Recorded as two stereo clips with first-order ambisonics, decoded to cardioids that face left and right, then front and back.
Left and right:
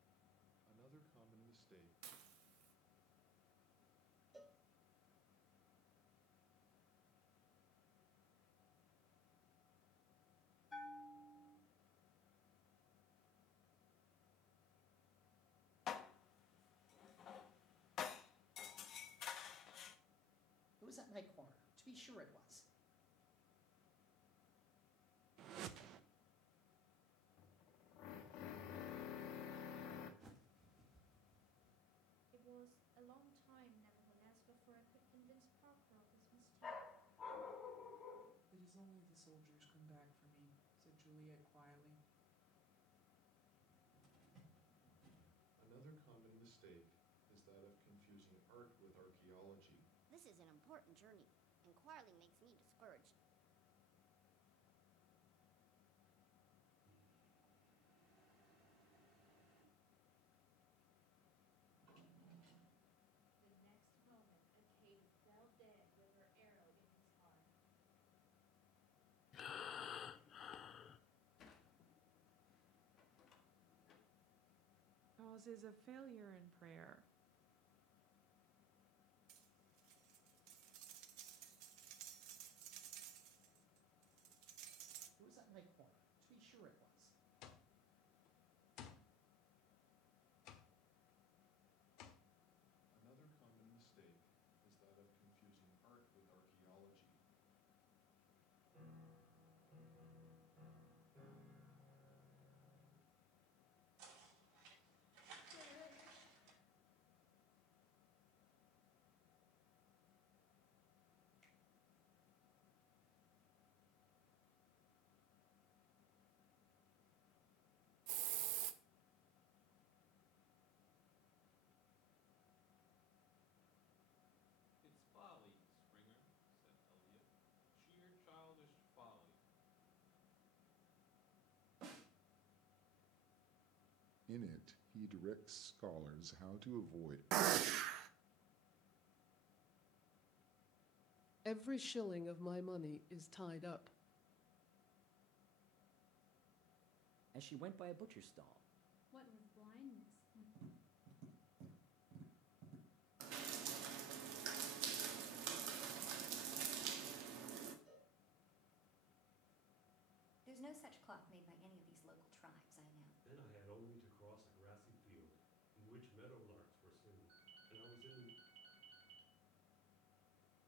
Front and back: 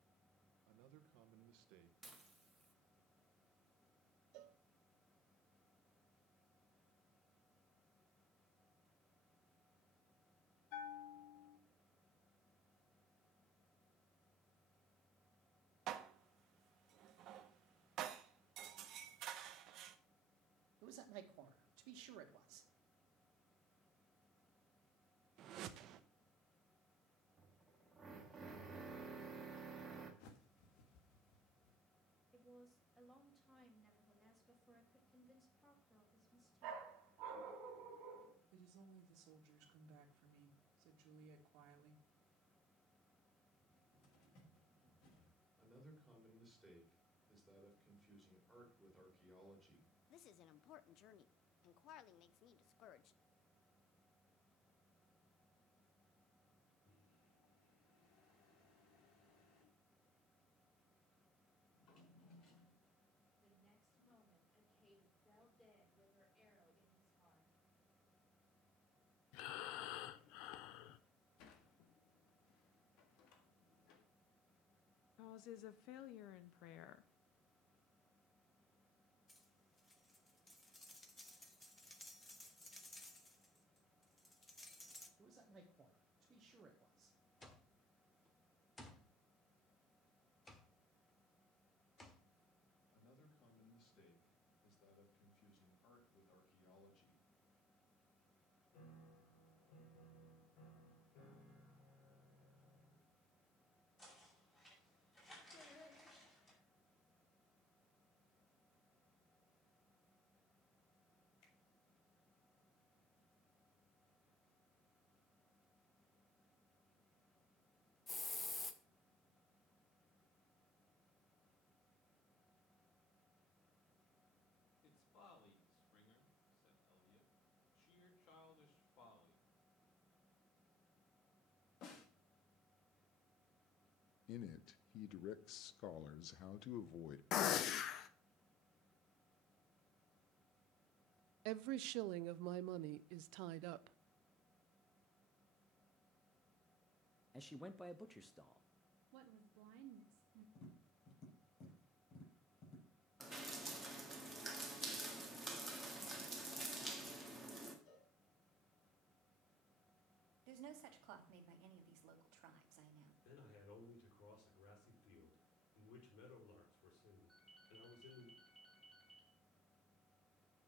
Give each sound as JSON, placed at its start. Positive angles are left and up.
{"t": 0.7, "sound": "a man speaking", "azimuth_deg": -165, "distance_m": 1.3}
{"t": 2.0, "sound": "dishes clattering", "azimuth_deg": -95, "distance_m": 1.5}
{"t": 4.3, "sound": "a cowbell", "azimuth_deg": -170, "distance_m": 0.7}
{"t": 10.7, "sound": "a bell", "azimuth_deg": 10, "distance_m": 1.7}
{"t": 15.9, "sound": "dishes clattering", "azimuth_deg": 140, "distance_m": 1.0}
{"t": 20.8, "sound": "a man speaking", "azimuth_deg": -175, "distance_m": 1.9}
{"t": 25.4, "sound": "a whoosh", "azimuth_deg": -135, "distance_m": 0.9}
{"t": 27.4, "sound": "a drill", "azimuth_deg": 100, "distance_m": 1.8}
{"t": 30.2, "sound": "a bird", "azimuth_deg": -20, "distance_m": 2.0}
{"t": 32.3, "sound": "a woman speaking", "azimuth_deg": -90, "distance_m": 2.5}
{"t": 36.6, "sound": "a dog barking", "azimuth_deg": 160, "distance_m": 2.5}
{"t": 38.5, "sound": "a woman speaking", "azimuth_deg": -160, "distance_m": 1.9}
{"t": 43.6, "sound": "a cupboard door", "azimuth_deg": -25, "distance_m": 6.0}
{"t": 45.6, "sound": "a man speaking", "azimuth_deg": -90, "distance_m": 4.0}
{"t": 50.1, "sound": "a woman speaking", "azimuth_deg": -45, "distance_m": 0.7}
{"t": 56.9, "sound": "a microwave", "azimuth_deg": -30, "distance_m": 6.5}
{"t": 61.7, "sound": "a drawer", "azimuth_deg": -50, "distance_m": 6.0}
{"t": 63.4, "sound": "a woman speaking", "azimuth_deg": -80, "distance_m": 5.0}
{"t": 69.3, "sound": "breathing", "azimuth_deg": 25, "distance_m": 0.5}
{"t": 71.4, "sound": "a sliding door", "azimuth_deg": 30, "distance_m": 1.7}
{"t": 75.2, "sound": "a woman speaking", "azimuth_deg": -35, "distance_m": 0.6}
{"t": 79.3, "sound": "cutlery clinking", "azimuth_deg": -85, "distance_m": 1.1}
{"t": 85.2, "sound": "a man speaking", "azimuth_deg": -105, "distance_m": 1.5}
{"t": 87.4, "sound": "an alarm clock", "azimuth_deg": 75, "distance_m": 1.5}
{"t": 92.9, "sound": "a man speaking", "azimuth_deg": 45, "distance_m": 3.0}
{"t": 98.7, "sound": "a piano", "azimuth_deg": -25, "distance_m": 6.0}
{"t": 104.0, "sound": "knocking", "azimuth_deg": -80, "distance_m": 5.5}
{"t": 105.5, "sound": "singing", "azimuth_deg": 55, "distance_m": 3.5}
{"t": 111.4, "sound": "a finger snap", "azimuth_deg": 0, "distance_m": 5.0}
{"t": 118.1, "sound": "a hiss", "azimuth_deg": -80, "distance_m": 0.9}
{"t": 124.8, "sound": "a man speaking", "azimuth_deg": 40, "distance_m": 3.0}
{"t": 131.8, "sound": "a snare drum", "azimuth_deg": -45, "distance_m": 2.0}
{"t": 134.3, "sound": "a man speaking", "azimuth_deg": -40, "distance_m": 0.7}
{"t": 137.3, "sound": "a gunshot", "azimuth_deg": -50, "distance_m": 0.7}
{"t": 141.4, "sound": "a woman speaking", "azimuth_deg": 170, "distance_m": 0.5}
{"t": 147.3, "sound": "a man speaking", "azimuth_deg": -90, "distance_m": 0.6}
{"t": 149.1, "sound": "a woman speaking", "azimuth_deg": 155, "distance_m": 0.9}
{"t": 150.6, "sound": "tapping", "azimuth_deg": -55, "distance_m": 6.0}
{"t": 153.2, "sound": "dripping", "azimuth_deg": -95, "distance_m": 1.7}
{"t": 157.8, "sound": "a cowbell", "azimuth_deg": -35, "distance_m": 5.5}
{"t": 160.5, "sound": "a woman speaking", "azimuth_deg": 175, "distance_m": 2.5}
{"t": 163.2, "sound": "a man speaking", "azimuth_deg": -15, "distance_m": 5.0}
{"t": 167.3, "sound": "a ringtone", "azimuth_deg": -90, "distance_m": 3.5}